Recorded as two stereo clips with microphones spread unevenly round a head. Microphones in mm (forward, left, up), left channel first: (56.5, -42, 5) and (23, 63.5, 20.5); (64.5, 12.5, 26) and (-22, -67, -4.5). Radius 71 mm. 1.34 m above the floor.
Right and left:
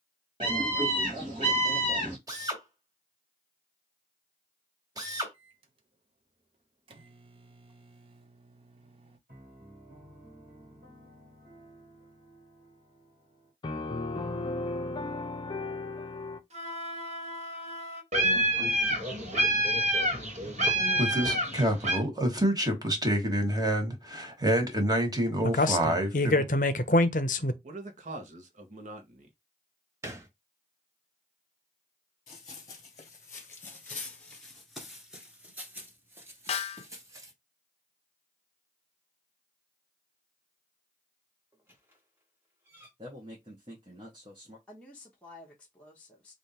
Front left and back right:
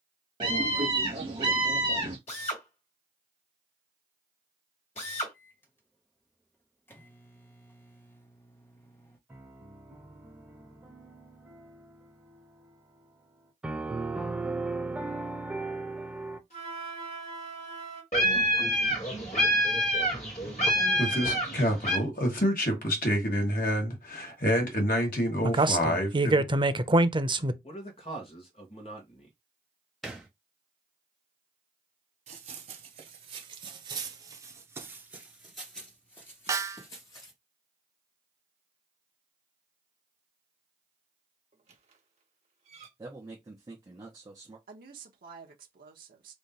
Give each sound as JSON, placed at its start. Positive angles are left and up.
{"t": 0.4, "sound": "a scream", "azimuth_deg": 165, "distance_m": 1.3}
{"t": 2.3, "sound": "a drill", "azimuth_deg": 60, "distance_m": 1.7}
{"t": 5.3, "sound": "a microwave", "azimuth_deg": 105, "distance_m": 0.6}
{"t": 9.3, "sound": "a piano", "azimuth_deg": 140, "distance_m": 1.6}
{"t": 13.6, "sound": "a piano", "azimuth_deg": -40, "distance_m": 0.6}
{"t": 16.5, "sound": "a flute", "azimuth_deg": 85, "distance_m": 1.8}
{"t": 18.1, "sound": "a scream", "azimuth_deg": 90, "distance_m": 1.7}
{"t": 21.0, "sound": "a man speaking", "azimuth_deg": 55, "distance_m": 1.4}
{"t": 25.4, "sound": "a man speaking", "azimuth_deg": -80, "distance_m": 0.5}
{"t": 27.6, "sound": "a man speaking", "azimuth_deg": 100, "distance_m": 1.1}
{"t": 30.0, "sound": "a thud", "azimuth_deg": 110, "distance_m": 0.6}
{"t": 32.3, "sound": "running footsteps", "azimuth_deg": -130, "distance_m": 1.8}
{"t": 36.5, "sound": "a snare drum", "azimuth_deg": -85, "distance_m": 0.5}
{"t": 41.5, "sound": "a squeak", "azimuth_deg": 175, "distance_m": 0.8}
{"t": 43.0, "sound": "a man speaking", "azimuth_deg": 165, "distance_m": 1.0}
{"t": 44.7, "sound": "a woman speaking", "azimuth_deg": -155, "distance_m": 1.0}